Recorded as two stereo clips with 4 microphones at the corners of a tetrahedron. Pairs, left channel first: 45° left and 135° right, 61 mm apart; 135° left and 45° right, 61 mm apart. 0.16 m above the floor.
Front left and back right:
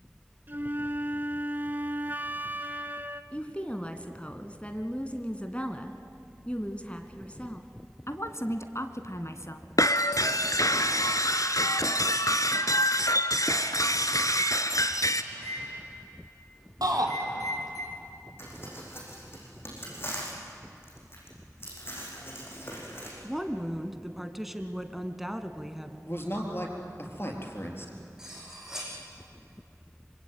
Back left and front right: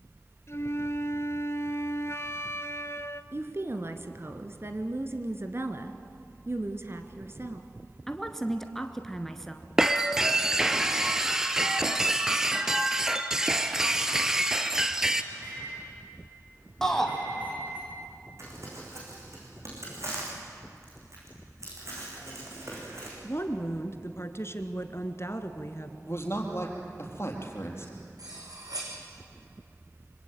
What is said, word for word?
You feel, I suppose, that in losing Isabella, you lose half yourself. I want something to occupy myself. One wound the partition would undoubtedly have... was not like a fight, for instance.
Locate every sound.
0.5 s a flute: 170° left, 1.0 m
3.3 s a woman speaking: 20° right, 1.7 m
8.1 s a woman speaking: 55° left, 1.6 m
9.8 s breaking glass: 35° left, 1.1 m
15.3 s a microwave: 20° left, 8 m
16.8 s a shout: 140° right, 4.5 m
18.4 s crumpling: 5° right, 7 m
23.2 s a woman speaking: 140° left, 1.6 m
26.1 s a man speaking: 90° left, 4 m
28.2 s cutlery clinking: 55° right, 6 m